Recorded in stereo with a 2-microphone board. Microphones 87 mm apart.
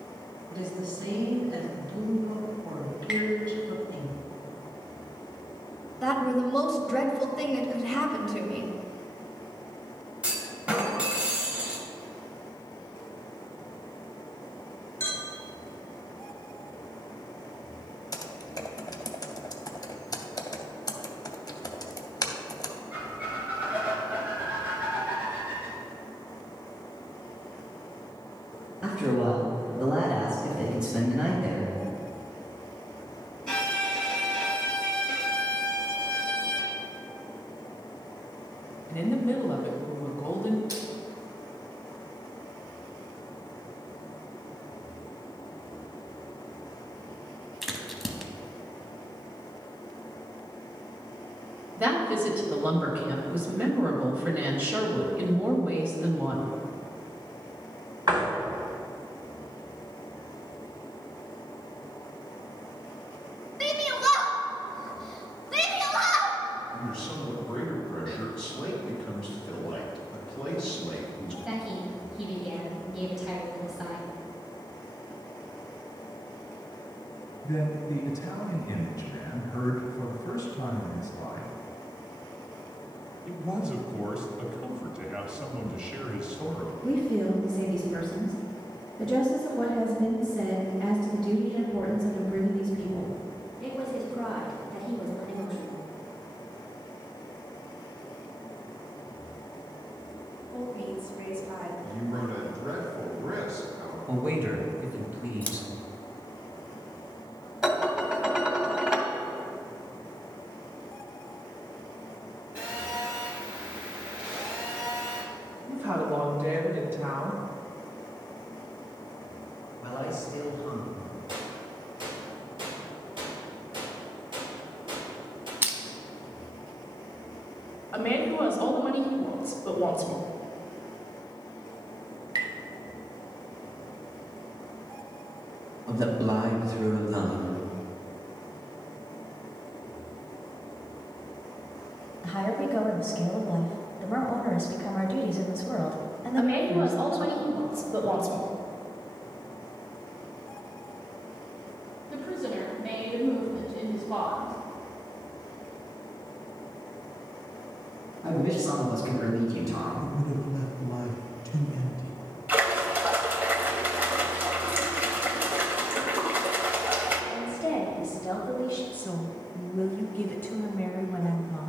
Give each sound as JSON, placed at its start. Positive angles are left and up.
{"t": 0.5, "sound": "a woman speaking", "side_deg": -55, "distance_m": 2.5}
{"t": 3.1, "sound": "tapping", "side_deg": -10, "distance_m": 1.3}
{"t": 6.0, "sound": "a woman speaking", "side_deg": 0, "distance_m": 0.9}
{"t": 10.2, "sound": "a clunk", "side_deg": -15, "distance_m": 1.0}
{"t": 15.0, "sound": "a clink", "side_deg": 30, "distance_m": 1.2}
{"t": 18.1, "sound": "typing on a keyboard", "side_deg": 45, "distance_m": 0.5}
{"t": 22.9, "sound": "a squeak", "side_deg": -20, "distance_m": 1.8}
{"t": 28.8, "sound": "a man speaking", "side_deg": -15, "distance_m": 1.2}
{"t": 33.5, "sound": "a violin", "side_deg": 5, "distance_m": 2.5}
{"t": 38.9, "sound": "a woman speaking", "side_deg": 25, "distance_m": 1.0}
{"t": 40.7, "sound": "crushing", "side_deg": -45, "distance_m": 1.4}
{"t": 47.6, "sound": "a crack", "side_deg": 0, "distance_m": 0.8}
{"t": 51.8, "sound": "a woman speaking", "side_deg": -20, "distance_m": 1.3}
{"t": 58.1, "sound": "a door slam", "side_deg": -60, "distance_m": 1.6}
{"t": 63.6, "sound": "a shout", "side_deg": 5, "distance_m": 0.9}
{"t": 66.7, "sound": "a man speaking", "side_deg": 5, "distance_m": 2.0}
{"t": 71.5, "sound": "a woman speaking", "side_deg": -5, "distance_m": 1.4}
{"t": 77.4, "sound": "a man speaking", "side_deg": 45, "distance_m": 1.7}
{"t": 83.2, "sound": "a man speaking", "side_deg": -10, "distance_m": 1.0}
{"t": 86.8, "sound": "a woman speaking", "side_deg": 0, "distance_m": 2.0}
{"t": 93.6, "sound": "a woman speaking", "side_deg": 0, "distance_m": 2.5}
{"t": 100.5, "sound": "a woman speaking", "side_deg": -25, "distance_m": 2.5}
{"t": 101.8, "sound": "a man speaking", "side_deg": -30, "distance_m": 1.7}
{"t": 104.1, "sound": "a man speaking", "side_deg": -25, "distance_m": 1.3}
{"t": 105.4, "sound": "scissors", "side_deg": 20, "distance_m": 0.6}
{"t": 107.6, "sound": "dishes clattering", "side_deg": -5, "distance_m": 0.9}
{"t": 112.5, "sound": "a phone buzzing", "side_deg": -20, "distance_m": 2.5}
{"t": 115.7, "sound": "a woman speaking", "side_deg": -25, "distance_m": 1.6}
{"t": 119.8, "sound": "a man speaking", "side_deg": 35, "distance_m": 2.0}
{"t": 121.3, "sound": "a gunshot", "side_deg": -70, "distance_m": 2.0}
{"t": 125.6, "sound": "crushing", "side_deg": -25, "distance_m": 0.6}
{"t": 127.9, "sound": "a woman speaking", "side_deg": 25, "distance_m": 1.1}
{"t": 132.3, "sound": "tapping", "side_deg": -60, "distance_m": 0.8}
{"t": 135.9, "sound": "a man speaking", "side_deg": -45, "distance_m": 1.6}
{"t": 142.2, "sound": "a woman speaking", "side_deg": 10, "distance_m": 1.1}
{"t": 146.4, "sound": "a woman speaking", "side_deg": -30, "distance_m": 1.2}
{"t": 152.1, "sound": "a woman speaking", "side_deg": 0, "distance_m": 1.2}
{"t": 158.2, "sound": "a man speaking", "side_deg": -45, "distance_m": 2.5}
{"t": 160.0, "sound": "a man speaking", "side_deg": 40, "distance_m": 1.8}
{"t": 162.5, "sound": "a splash", "side_deg": -20, "distance_m": 0.6}
{"t": 167.3, "sound": "a woman speaking", "side_deg": 30, "distance_m": 1.1}
{"t": 168.9, "sound": "a woman speaking", "side_deg": 20, "distance_m": 1.0}